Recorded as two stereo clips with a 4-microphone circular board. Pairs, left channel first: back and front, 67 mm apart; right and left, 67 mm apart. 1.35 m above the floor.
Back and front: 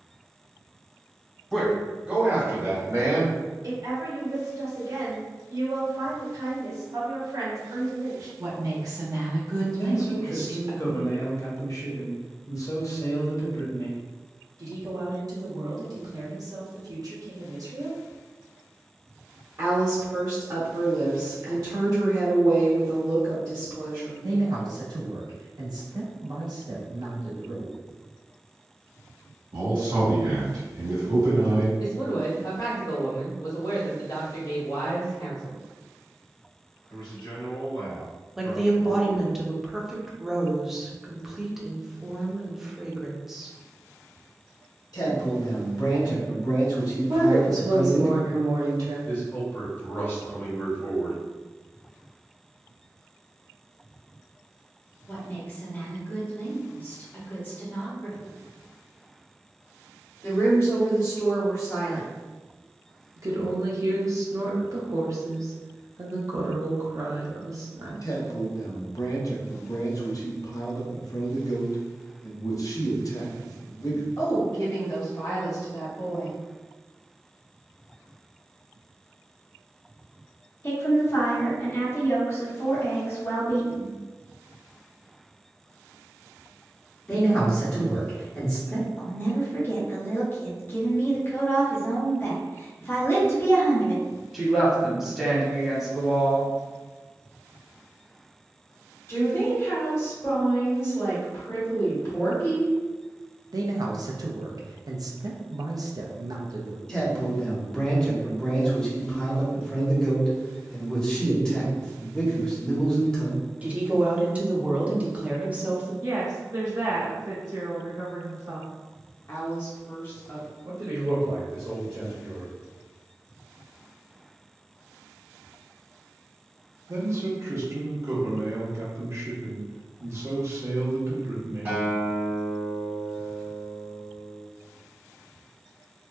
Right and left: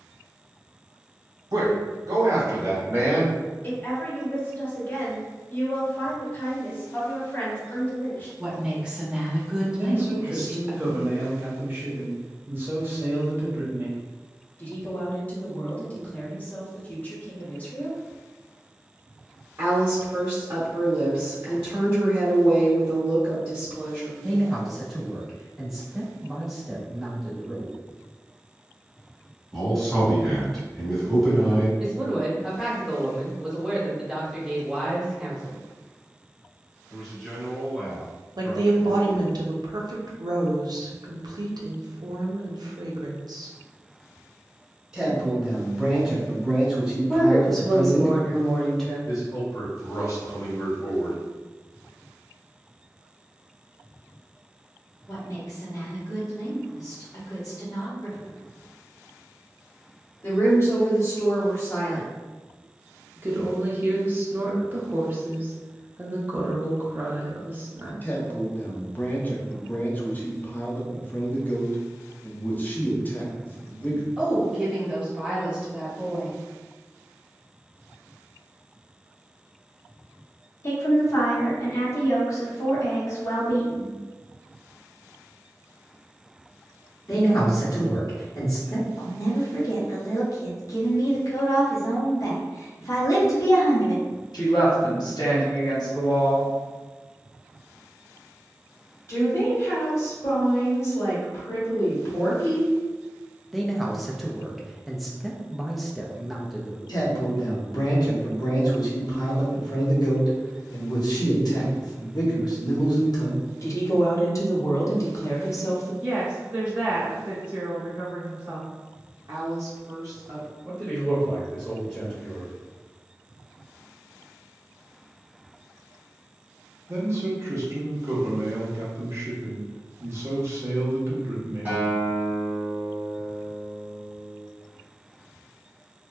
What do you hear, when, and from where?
1.5 s a man speaking: 95° left, 0.8 m; by 3.4 s 35° left, 1.2 m
3.6 s a woman speaking: 30° right, 1.0 m
8.4 s a woman speaking: 15° left, 0.9 m
9.8 s a man speaking: 145° left, 0.9 m
14.6 s a woman speaking: 20° right, 0.8 m
19.6 s a woman speaking: 35° left, 1.1 m
24.2 s a man speaking: 5° left, 1.1 m
29.5 s a man speaking: 5° right, 1.3 m
31.8 s a man speaking: 175° left, 1.1 m
36.9 s a man speaking: 175° right, 1.2 m
38.4 s a woman speaking: 85° left, 0.6 m
44.9 s a man speaking: 170° left, 1.2 m
47.1 s a woman speaking: 5° right, 0.9 m
49.1 s a man speaking: 125° right, 1.3 m
55.1 s a woman speaking: 120° right, 1.3 m
60.2 s a woman speaking: 130° right, 1.1 m
63.2 s a woman speaking: 35° left, 0.7 m
68.0 s a man speaking: 150° right, 0.6 m
74.2 s a woman speaking: 165° left, 1.2 m
80.6 s a woman speaking: 130° right, 1.0 m
87.1 s a man speaking: 120° right, 1.0 m
89.0 s a woman speaking: 125° right, 0.8 m
94.3 s a woman speaking: 85° right, 1.0 m
99.1 s a woman speaking: 130° right, 1.3 m
103.5 s a man speaking: straight ahead, 0.5 m
106.9 s a man speaking: 100° right, 0.9 m
113.6 s a woman speaking: 65° right, 0.6 m
116.0 s a woman speaking: 20° left, 0.9 m
119.3 s a woman speaking: 130° left, 0.5 m
120.7 s a man speaking: 30° right, 0.8 m
126.9 s a man speaking: 45° left, 0.8 m
131.7 s a guitar: 40° left, 1.4 m